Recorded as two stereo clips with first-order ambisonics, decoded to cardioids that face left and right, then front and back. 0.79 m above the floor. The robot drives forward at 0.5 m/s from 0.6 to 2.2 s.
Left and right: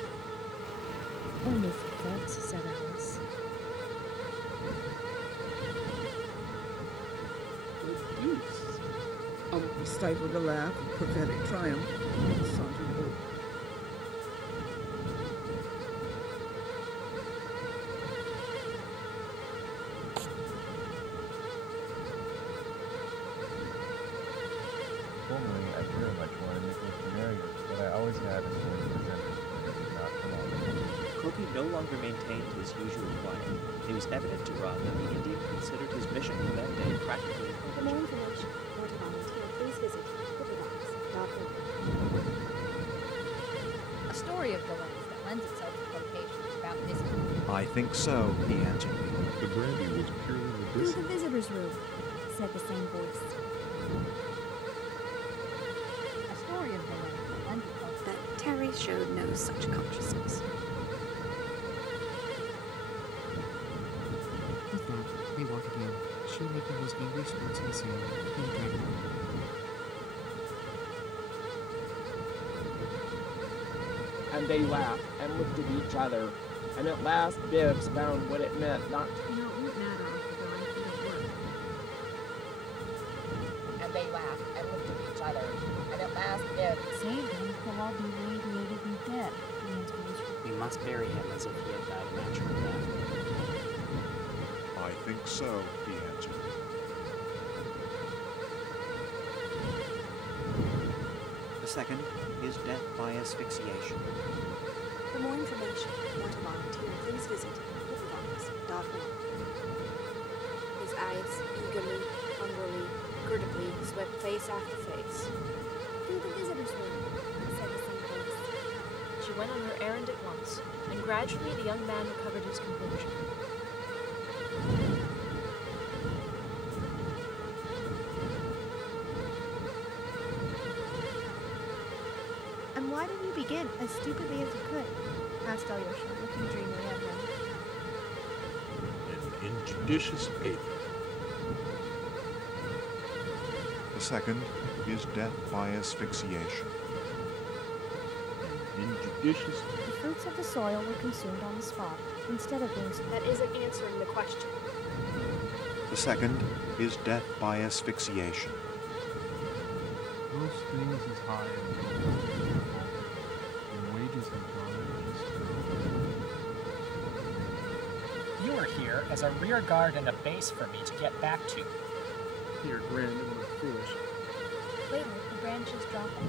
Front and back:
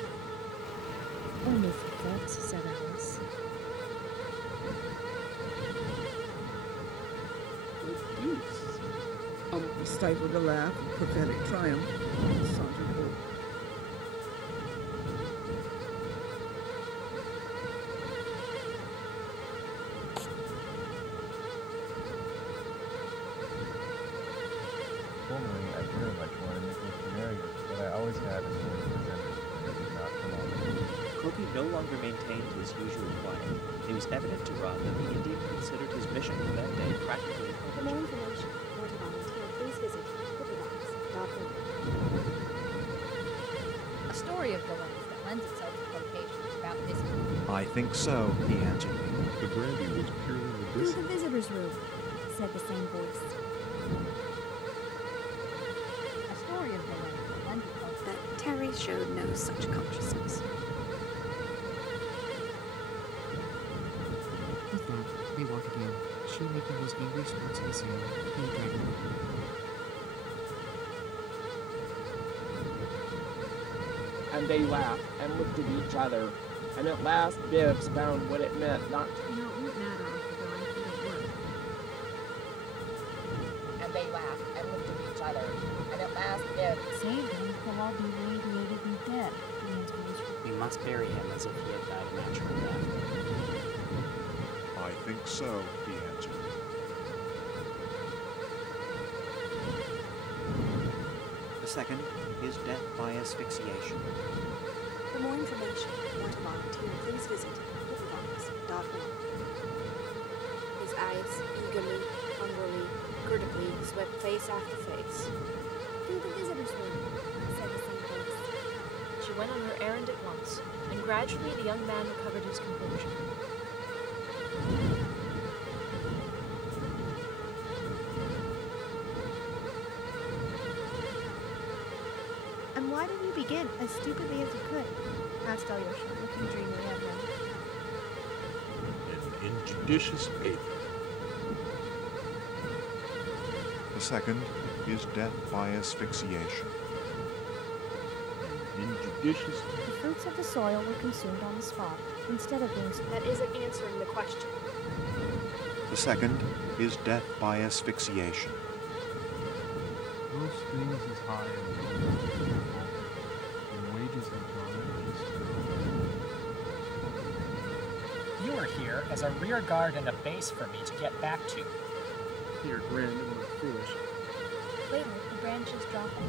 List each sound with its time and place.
1.4 s a woman speaking: 165° left
7.8 s a woman speaking: 90° right
9.8 s a woman speaking: 175° right
20.2 s a drawer: 80° right
25.3 s a man speaking: 95° right
31.2 s a man speaking: 145° right
37.8 s a woman speaking: 95° right
44.1 s a woman speaking: 135° left
47.5 s a man speaking: 105° left
49.4 s a man speaking: 120° right
50.8 s a woman speaking: 40° left
56.3 s a woman speaking: 40° right
58.0 s a woman speaking: 65° right
64.7 s a man speaking: 145° left
74.3 s a woman speaking: 145° left
79.3 s a woman speaking: 100° left
83.8 s a woman speaking: 135° right
86.9 s a woman speaking: 10° left
90.4 s a man speaking: 175° left
94.8 s a man speaking: 75° left
101.6 s a man speaking: 135° right
105.1 s a woman speaking: 35° left
110.8 s a woman speaking: 175° left
116.1 s a woman speaking: 130° left
119.2 s a woman speaking: 145° left
132.8 s a woman speaking: 10° left
139.1 s a man speaking: straight behind
143.9 s a man speaking: 5° left
148.4 s a man speaking: 120° right
149.9 s a woman speaking: 175° left
153.1 s a woman speaking: 85° left
155.9 s a man speaking: 150° left
160.3 s a man speaking: 55° right
168.4 s a man speaking: 90° right
172.6 s a man speaking: 140° left
174.9 s a woman speaking: 155° left